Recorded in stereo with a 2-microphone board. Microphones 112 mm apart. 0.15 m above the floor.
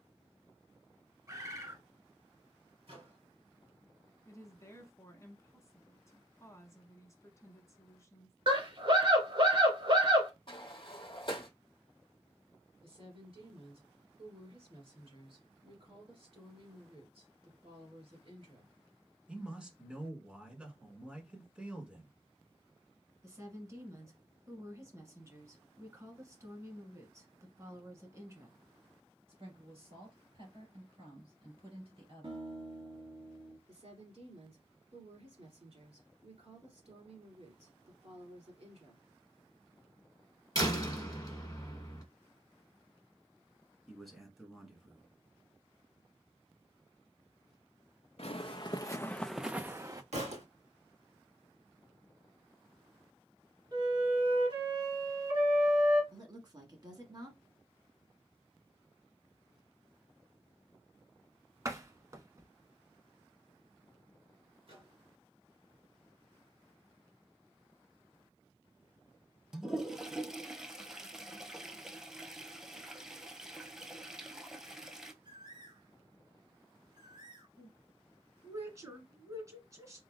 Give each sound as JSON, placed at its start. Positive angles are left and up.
{"t": 1.3, "sound": "a bird", "side_deg": -35, "distance_m": 1.2}
{"t": 2.9, "sound": "a microwave", "side_deg": -60, "distance_m": 2.5}
{"t": 4.2, "sound": "a woman speaking", "side_deg": 25, "distance_m": 1.1}
{"t": 8.5, "sound": "a scream", "side_deg": -50, "distance_m": 2.0}
{"t": 10.5, "sound": "a sliding door", "side_deg": 45, "distance_m": 1.0}
{"t": 12.8, "sound": "a woman speaking", "side_deg": -55, "distance_m": 2.5}
{"t": 19.3, "sound": "a man speaking", "side_deg": -10, "distance_m": 1.5}
{"t": 23.2, "sound": "a woman speaking", "side_deg": -30, "distance_m": 1.4}
{"t": 29.3, "sound": "a woman speaking", "side_deg": -55, "distance_m": 3.0}
{"t": 32.2, "sound": "a guitar", "side_deg": -55, "distance_m": 2.5}
{"t": 33.7, "sound": "a woman speaking", "side_deg": -60, "distance_m": 2.0}
{"t": 40.5, "sound": "a door slam", "side_deg": 35, "distance_m": 1.3}
{"t": 43.9, "sound": "a man speaking", "side_deg": 0, "distance_m": 1.6}
{"t": 48.2, "sound": "footsteps", "side_deg": 60, "distance_m": 0.7}
{"t": 50.1, "sound": "a thud", "side_deg": -85, "distance_m": 1.8}
{"t": 53.7, "sound": "a flute", "side_deg": -45, "distance_m": 1.2}
{"t": 56.1, "sound": "a woman speaking", "side_deg": -40, "distance_m": 1.2}
{"t": 61.6, "sound": "a door slam", "side_deg": -30, "distance_m": 0.8}
{"t": 64.7, "sound": "a microwave", "side_deg": -55, "distance_m": 2.5}
{"t": 69.5, "sound": "a toilet flushing", "side_deg": -5, "distance_m": 0.7}
{"t": 75.2, "sound": "a bird", "side_deg": -40, "distance_m": 1.4}
{"t": 77.6, "sound": "a woman speaking", "side_deg": -30, "distance_m": 2.0}